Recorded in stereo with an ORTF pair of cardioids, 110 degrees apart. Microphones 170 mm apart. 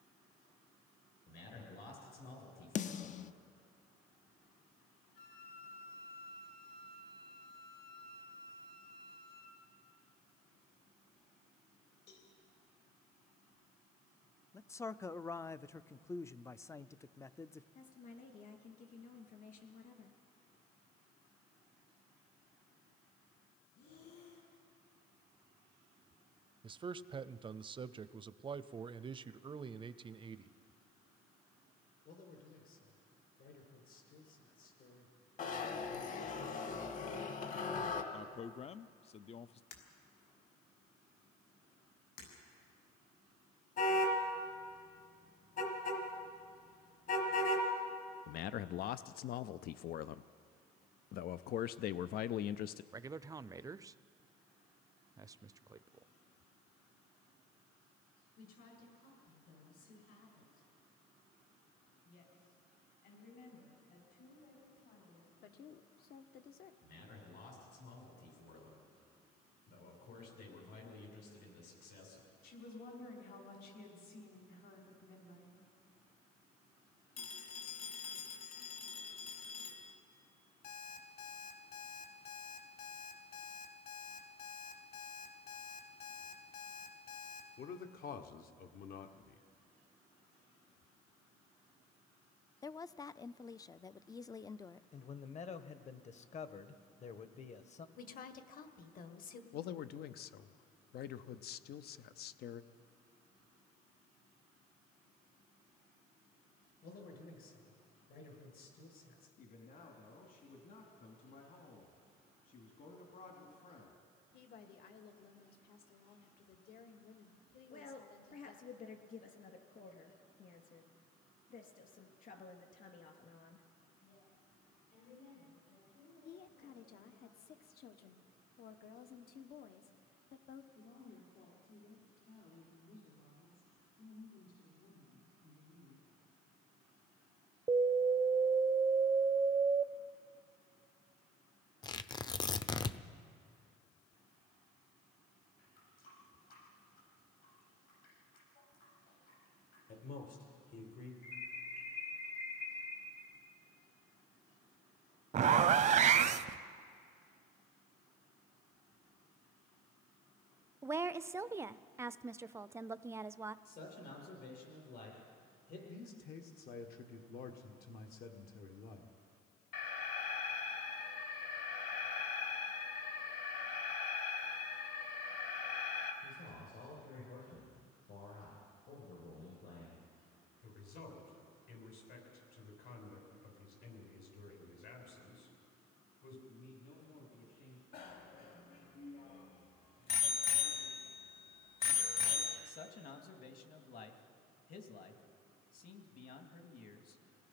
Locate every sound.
1.3 s a man speaking: 65° left, 8.5 m
2.8 s a snare drum: 50° left, 0.7 m
5.2 s a flute: 70° left, 7 m
12.1 s a cowbell: 70° left, 5.5 m
14.5 s a man speaking: 15° left, 0.6 m
17.8 s a woman speaking: 50° left, 3 m
23.8 s breathing: 70° left, 8 m
26.6 s a man speaking: 30° right, 0.7 m
32.0 s a man speaking: 60° left, 6.5 m
35.4 s a zipper: 50° left, 2 m
38.1 s a man speaking: 40° left, 0.7 m
39.7 s breaking glass: 65° left, 3.5 m
42.2 s breaking glass: 70° left, 9 m
43.8 s a car horn: 60° left, 4.5 m
48.3 s a man speaking: 60° left, 0.6 m
52.9 s a man speaking: 20° right, 0.6 m
58.4 s a woman speaking: 65° left, 6.5 m
62.0 s a woman speaking: 70° left, 8 m
65.4 s a woman speaking: 65° left, 1.5 m
66.8 s a man speaking: 70° left, 7.5 m
72.4 s a woman speaking: 65° left, 6 m
77.2 s a phone ringing: 55° left, 3 m
80.6 s an alarm clock: 65° left, 3.5 m
87.6 s a man speaking: 60° left, 1.5 m
92.6 s a woman speaking: 20° left, 0.6 m
94.9 s a man speaking: 45° left, 1.4 m
98.0 s a woman speaking: 55° left, 1.8 m
99.5 s a man speaking: 65° left, 0.9 m
106.8 s a man speaking: 65° left, 8 m
109.4 s a man speaking: 55° left, 3 m
114.3 s a woman speaking: 65° left, 2.5 m
117.7 s a woman speaking: 50° left, 3 m
124.0 s a woman speaking: 65° left, 8 m
126.2 s a woman speaking: 65° left, 1.4 m
130.8 s a woman speaking: 60° left, 6 m
137.7 s an alarm: 20° right, 0.6 m
141.8 s tearing paper: 25° left, 0.7 m
145.6 s a running tap: 60° left, 8 m
149.9 s a man speaking: 60° left, 5.5 m
151.2 s an alarm: 70° left, 9 m
155.3 s a zipper: 45° right, 0.8 m
160.8 s a woman speaking: 15° right, 0.6 m
163.7 s a man speaking: 60° left, 8 m
165.9 s a man speaking: 65° left, 1.7 m
169.7 s an alarm: 65° left, 3.5 m
176.2 s a man speaking: 60° left, 7.5 m
180.6 s a man speaking: 70° left, 7.5 m
186.5 s a man speaking: 60° left, 4 m
187.9 s a bicycle bell: 60° left, 3 m
192.7 s a man speaking: 55° left, 3 m